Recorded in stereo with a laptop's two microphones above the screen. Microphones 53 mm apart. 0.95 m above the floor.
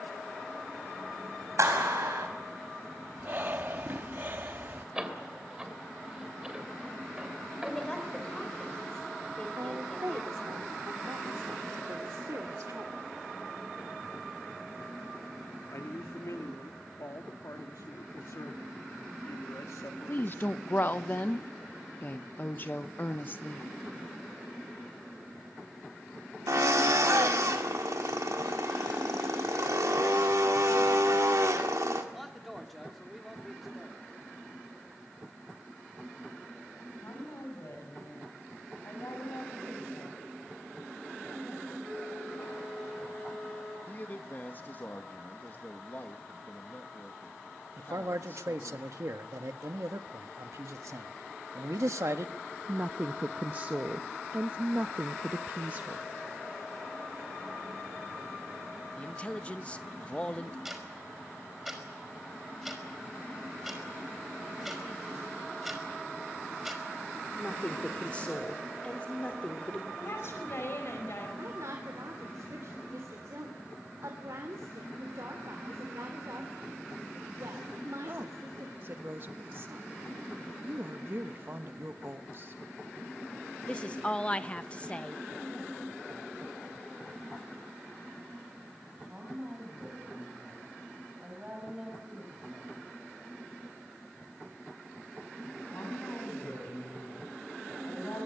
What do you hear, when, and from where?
1.6 s a clap: 70° right (ahead or behind), 5 m
3.2 s breathing: 40° right (ahead or behind), 0.9 m
5.0 s a door slam: 15° right (ahead or behind), 2.5 m
7.6 s a woman speaking: 15° left (ahead or behind), 3.5 m
9.6 s a woman speaking: 75° right (ahead or behind), 2 m
15.7 s a man speaking: 75° left (ahead or behind), 1.7 m
20.1 s a woman speaking: 40° left (ahead or behind), 0.8 m
26.5 s a drill: 85° right, 1.9 m
32.1 s a man speaking: centre (ahead or behind), 1.9 m
36.8 s a woman speaking: 60° left (ahead or behind), 5.5 m
41.8 s a flute: 5° left (ahead or behind), 6.5 m
43.9 s a man speaking: 40° left (ahead or behind), 1.5 m
47.8 s a man speaking: 70° right (ahead or behind), 1.2 m
52.7 s a woman speaking: 30° right (ahead or behind), 0.6 m
59.0 s a man speaking: 25° left (ahead or behind), 0.7 m
60.6 s ticking: 5° right (ahead or behind), 5 m
67.3 s a woman speaking: 25° left (ahead or behind), 2.5 m
70.0 s a woman speaking: 55° left (ahead or behind), 5 m
71.4 s a woman speaking: 70° right (ahead or behind), 3.5 m
78.1 s a woman speaking: 45° right (ahead or behind), 1.3 m
83.7 s a woman speaking: 25° left (ahead or behind), 0.9 m
88.8 s a woman speaking: 20° right (ahead or behind), 5.5 m
95.5 s a woman speaking: 50° left (ahead or behind), 7.5 m